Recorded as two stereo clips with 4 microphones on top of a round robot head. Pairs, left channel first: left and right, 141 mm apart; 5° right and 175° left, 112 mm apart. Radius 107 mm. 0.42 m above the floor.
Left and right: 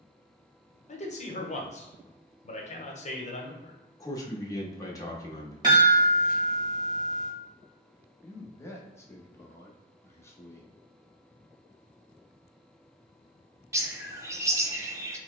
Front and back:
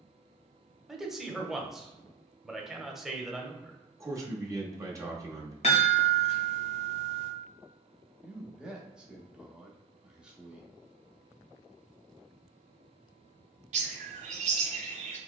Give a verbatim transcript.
I did see her once, but I cannot say that I know her. Of course, we begin by talking on... You bet, said Pod, nicely.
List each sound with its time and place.
0.9 s a man speaking: 85° left, 1.1 m
4.0 s a man speaking: 135° left, 1.1 m
5.6 s a chime: 30° right, 1.7 m
8.2 s a man speaking: 105° left, 1.0 m
13.7 s a bird: 160° right, 0.7 m